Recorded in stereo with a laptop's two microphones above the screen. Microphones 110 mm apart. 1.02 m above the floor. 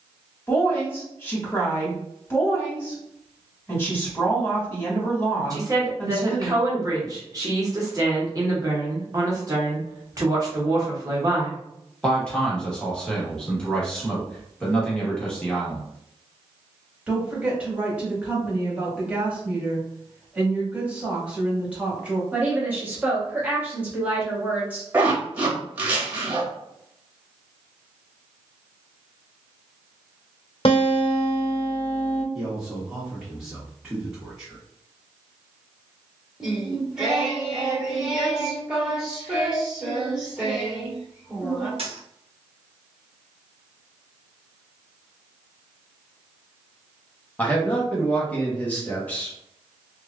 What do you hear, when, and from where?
0.5 s a woman speaking: 25° left (ahead or behind), 1.7 m
5.5 s a woman speaking: 35° right (ahead or behind), 0.9 m
12.0 s a man speaking: 10° left (ahead or behind), 1.0 m
17.1 s a woman speaking: 10° right (ahead or behind), 1.6 m
22.3 s a woman speaking: 15° right (ahead or behind), 1.0 m
24.9 s a zipper: 15° right (ahead or behind), 1.6 m
30.6 s a guitar: 55° left (ahead or behind), 0.9 m
32.4 s a man speaking: 10° right (ahead or behind), 1.1 m
36.4 s singing: 5° right (ahead or behind), 1.4 m
41.8 s a dropped coin: 60° right (ahead or behind), 0.8 m
47.4 s a man speaking: 15° left (ahead or behind), 0.8 m